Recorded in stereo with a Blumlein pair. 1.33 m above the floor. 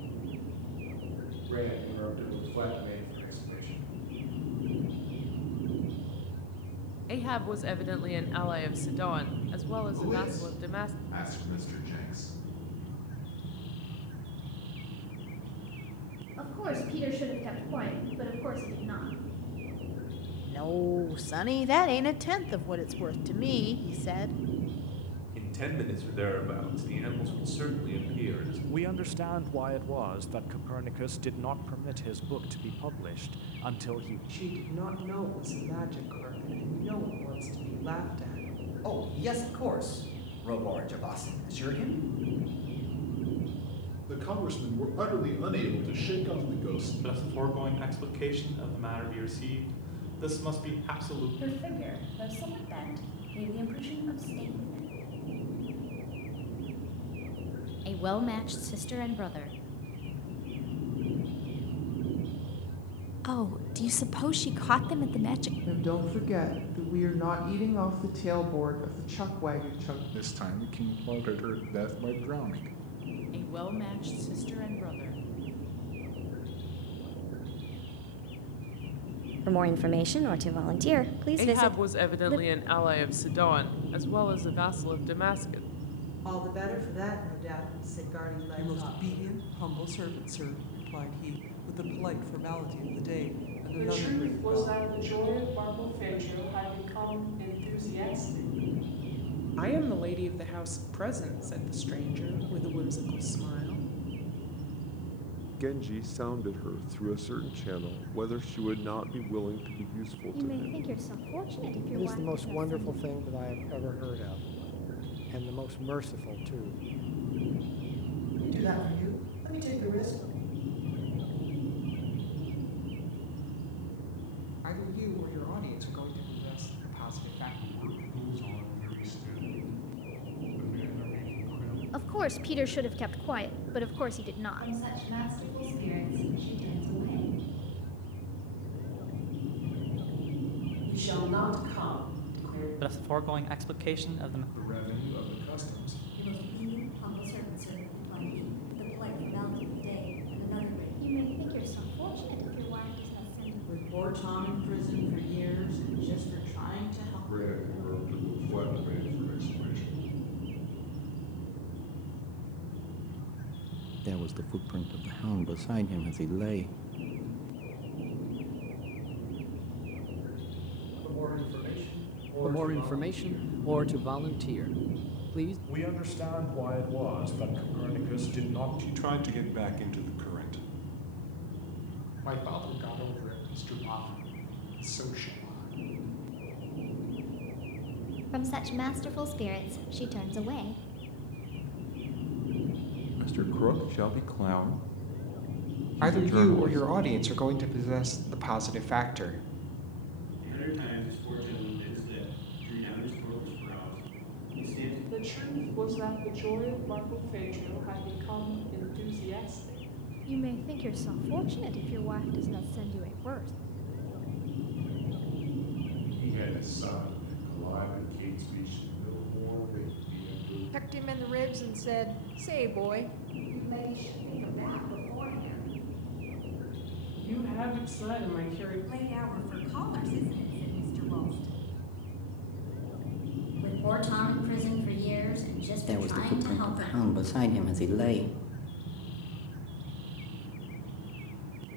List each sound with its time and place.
1.5 s a man speaking: 65° right, 5 m; by 3.7 s 80° right, 4 m
7.1 s a woman speaking: 25° left, 1.2 m
9.9 s a man speaking: 65° left, 4.5 m
16.4 s a woman speaking: 20° right, 3.5 m
20.5 s a woman speaking: 40° left, 0.7 m
25.3 s a man speaking: 25° right, 4.5 m
28.7 s a man speaking: 45° right, 0.6 m
34.3 s a woman speaking: 30° right, 5 m
38.8 s a man speaking: 30° left, 6 m
44.1 s a man speaking: 20° right, 4.5 m
47.0 s a man speaking: 10° right, 5.5 m
51.4 s a woman speaking: 5° left, 5.5 m
57.9 s a woman speaking: 25° left, 1.3 m
63.2 s a woman speaking: 30° left, 0.7 m
65.7 s a woman speaking: 30° left, 2.0 m
70.1 s a man speaking: 40° right, 1.8 m
73.3 s a woman speaking: 15° left, 2 m
79.5 s a woman speaking: 45° right, 0.5 m
81.4 s a woman speaking: 60° left, 0.5 m
86.2 s a woman speaking: 10° right, 4 m
88.6 s a woman speaking: 45° left, 1.9 m
93.8 s a woman speaking: 55° right, 7 m
99.6 s a woman speaking: straight ahead, 2.5 m
105.6 s a man speaking: 10° right, 0.8 m
110.3 s a woman speaking: 10° right, 1.0 m
111.9 s a man speaking: 15° left, 0.9 m
118.3 s a man speaking: 65° right, 7 m
124.6 s a man speaking: 65° left, 2 m
127.6 s a man speaking: 20° left, 7.5 m
131.9 s a woman speaking: 15° left, 0.8 m
134.6 s a woman speaking: 70° right, 7.5 m
140.9 s a woman speaking: 65° right, 8 m
142.8 s a man speaking: 45° right, 1.0 m
144.5 s a man speaking: 65° left, 3 m
146.2 s a woman speaking: 65° left, 3.5 m
151.0 s a woman speaking: 65° right, 2.5 m
153.7 s a woman speaking: 45° left, 3.5 m
157.3 s a man speaking: 60° left, 6 m
164.1 s a man speaking: 10° right, 0.5 m
171.0 s a man speaking: 55° right, 7 m
172.4 s a man speaking: 10° right, 0.6 m
175.7 s a man speaking: 10° left, 5 m
178.8 s a man speaking: 50° right, 2.5 m
182.2 s a man speaking: 55° left, 3.5 m
188.3 s a woman speaking: 10° left, 2 m
193.2 s a man speaking: 55° left, 1.5 m
196.0 s a man speaking: 20° right, 2 m
200.4 s a man speaking: 65° right, 8 m
205.1 s a woman speaking: 40° right, 5.5 m
210.3 s a woman speaking: 20° right, 0.9 m
216.2 s a man speaking: 65° right, 6 m
220.7 s a woman speaking: 55° right, 1.2 m
223.5 s a woman speaking: 65° right, 3 m
227.1 s a woman speaking: 25° left, 5.5 m
228.9 s a woman speaking: 20° left, 7.5 m
233.6 s a woman speaking: 65° left, 3 m
235.9 s a man speaking: 25° left, 2.5 m